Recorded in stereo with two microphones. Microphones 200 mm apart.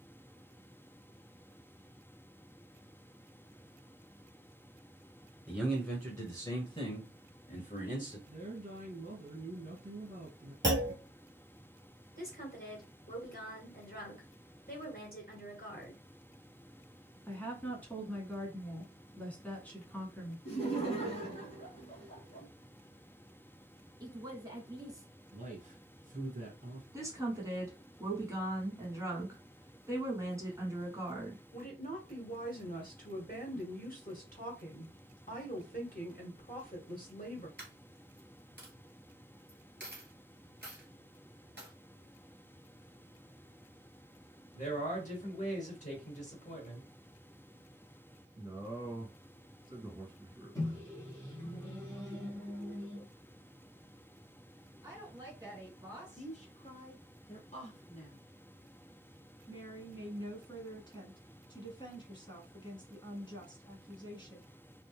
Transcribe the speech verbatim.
The young inventor did the same thing, and for an instant... Their dying mother knew nothing about them. Discomfited, woebegone, and drunk, they were landed under a guard. I have not told my garden yet, lest that should conquer me. It was at least life through that off. Discomfited, woebegone, and drunk, they were landed under a guard. Would it not be wise in us to abandon useless talking, idle thinking, and profitless labor? There are different ways of taking disappointment. No, said the horse whisperer. I don't like that ape, boss. You should cry. They're off now. Mary made no further attempt to defend herself against the unjust accusation.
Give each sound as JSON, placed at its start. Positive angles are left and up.
{"t": 5.5, "sound": "a man speaking", "side_deg": -10, "distance_m": 1.3}
{"t": 8.3, "sound": "a woman speaking", "side_deg": -35, "distance_m": 2.0}
{"t": 10.6, "sound": "a clunk", "side_deg": -65, "distance_m": 1.4}
{"t": 12.2, "sound": "a woman speaking", "side_deg": 45, "distance_m": 1.6}
{"t": 17.3, "sound": "a woman speaking", "side_deg": 5, "distance_m": 1.2}
{"t": 20.4, "sound": "laughter", "side_deg": 30, "distance_m": 1.9}
{"t": 24.0, "sound": "a woman speaking", "side_deg": -20, "distance_m": 1.1}
{"t": 25.3, "sound": "a man speaking", "side_deg": -40, "distance_m": 1.5}
{"t": 26.9, "sound": "a woman speaking", "side_deg": -15, "distance_m": 1.2}
{"t": 31.5, "sound": "a woman speaking", "side_deg": 45, "distance_m": 1.7}
{"t": 37.6, "sound": "a dropped coin", "side_deg": -55, "distance_m": 1.4}
{"t": 44.5, "sound": "a man speaking", "side_deg": 35, "distance_m": 1.9}
{"t": 48.4, "sound": "a man speaking", "side_deg": -20, "distance_m": 1.8}
{"t": 50.5, "sound": "a microwave", "side_deg": 15, "distance_m": 1.4}
{"t": 54.8, "sound": "a woman speaking", "side_deg": -20, "distance_m": 1.8}
{"t": 56.2, "sound": "a woman speaking", "side_deg": 30, "distance_m": 1.5}
{"t": 59.5, "sound": "a woman speaking", "side_deg": 20, "distance_m": 1.0}